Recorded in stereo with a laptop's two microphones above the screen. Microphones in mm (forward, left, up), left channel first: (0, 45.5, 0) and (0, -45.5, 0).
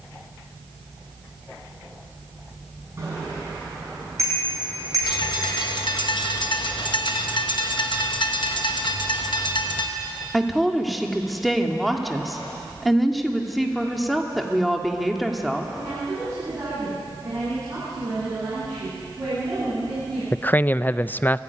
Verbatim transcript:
I told her she could stay and watch us, and then she would see for herself that we all behaved ourselves. The cranium had been smashed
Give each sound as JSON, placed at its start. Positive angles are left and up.
{"t": 3.0, "sound": "a bicycle bell", "side_deg": -30, "distance_m": 6.5}
{"t": 5.0, "sound": "a bird", "side_deg": 60, "distance_m": 1.1}
{"t": 10.3, "sound": "a woman speaking", "side_deg": 0, "distance_m": 2.5}
{"t": 15.8, "sound": "a woman speaking", "side_deg": -35, "distance_m": 8.5}
{"t": 20.3, "sound": "a man speaking", "side_deg": 20, "distance_m": 0.5}